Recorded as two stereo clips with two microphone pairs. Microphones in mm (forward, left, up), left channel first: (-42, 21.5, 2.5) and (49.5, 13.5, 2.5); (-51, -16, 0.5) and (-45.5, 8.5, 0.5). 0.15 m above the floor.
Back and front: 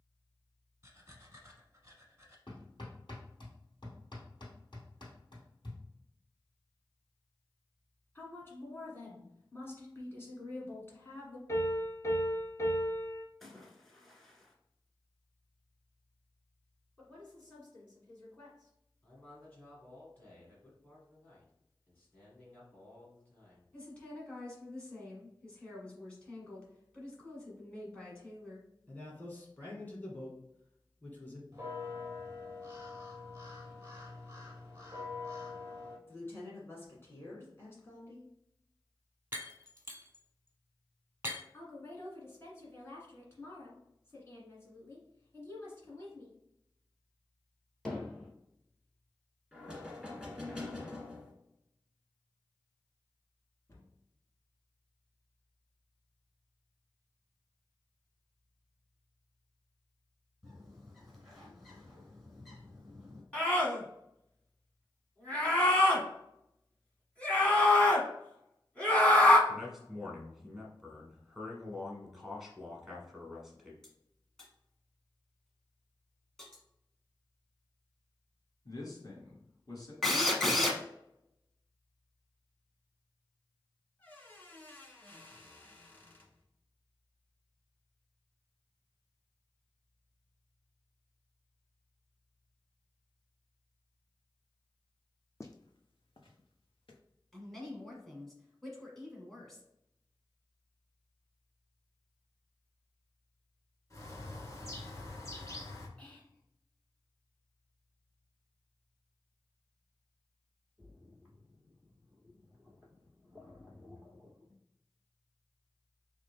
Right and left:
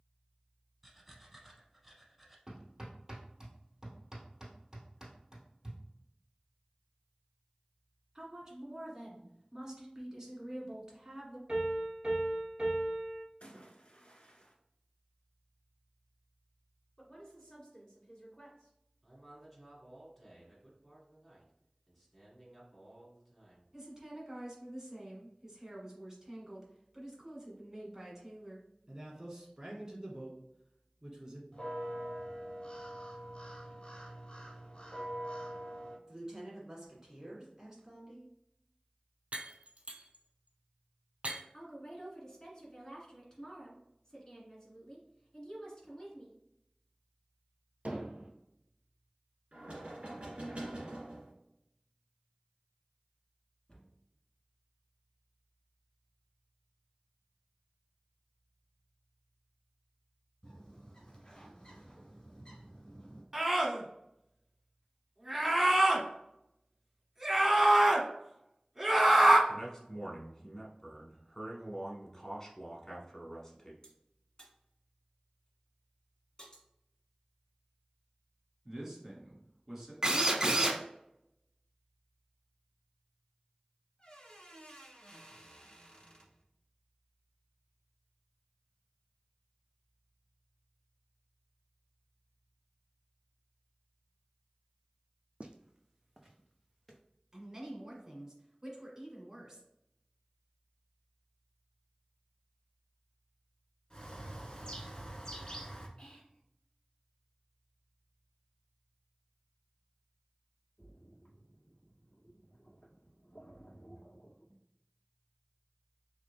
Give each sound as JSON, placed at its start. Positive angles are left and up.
{"t": 0.8, "sound": "breathing", "azimuth_deg": -5, "distance_m": 0.9}
{"t": 2.5, "sound": "hammering", "azimuth_deg": 145, "distance_m": 2.0}
{"t": 8.2, "sound": "a woman speaking", "azimuth_deg": 130, "distance_m": 1.3}
{"t": 11.5, "sound": "a piano", "azimuth_deg": 125, "distance_m": 1.5}
{"t": 13.4, "sound": "a splash", "azimuth_deg": -100, "distance_m": 0.9}
{"t": 17.0, "sound": "a woman speaking", "azimuth_deg": -120, "distance_m": 1.9}
{"t": 19.0, "sound": "a man speaking", "azimuth_deg": -170, "distance_m": 1.7}
{"t": 23.7, "sound": "a woman speaking", "azimuth_deg": 120, "distance_m": 1.5}
{"t": 28.9, "sound": "a man speaking", "azimuth_deg": 120, "distance_m": 1.4}
{"t": 31.5, "sound": "a bell", "azimuth_deg": -65, "distance_m": 1.3}
{"t": 36.1, "sound": "a woman speaking", "azimuth_deg": 130, "distance_m": 1.7}
{"t": 39.3, "sound": "breaking glass", "azimuth_deg": 55, "distance_m": 0.7}
{"t": 41.5, "sound": "a woman speaking", "azimuth_deg": -145, "distance_m": 1.6}
{"t": 47.9, "sound": "hammering", "azimuth_deg": 90, "distance_m": 1.8}
{"t": 49.5, "sound": "knocking", "azimuth_deg": 75, "distance_m": 1.7}
{"t": 53.7, "sound": "a cupboard door", "azimuth_deg": -145, "distance_m": 1.3}
{"t": 60.4, "sound": "a bird", "azimuth_deg": -95, "distance_m": 2.0}
{"t": 63.3, "sound": "a scream", "azimuth_deg": 135, "distance_m": 1.1}
{"t": 69.5, "sound": "a man speaking", "azimuth_deg": -85, "distance_m": 1.1}
{"t": 73.8, "sound": "a crack", "azimuth_deg": -105, "distance_m": 1.5}
{"t": 78.7, "sound": "a man speaking", "azimuth_deg": 155, "distance_m": 1.7}
{"t": 80.0, "sound": "a drill", "azimuth_deg": 85, "distance_m": 0.7}
{"t": 84.0, "sound": "a squeak", "azimuth_deg": -125, "distance_m": 1.0}
{"t": 95.4, "sound": "footsteps", "azimuth_deg": 120, "distance_m": 0.5}
{"t": 97.3, "sound": "a woman speaking", "azimuth_deg": 95, "distance_m": 1.2}
{"t": 103.9, "sound": "a bird", "azimuth_deg": -145, "distance_m": 1.0}
{"t": 106.0, "sound": "whispering", "azimuth_deg": -125, "distance_m": 1.4}
{"t": 110.8, "sound": "a splash", "azimuth_deg": -95, "distance_m": 1.0}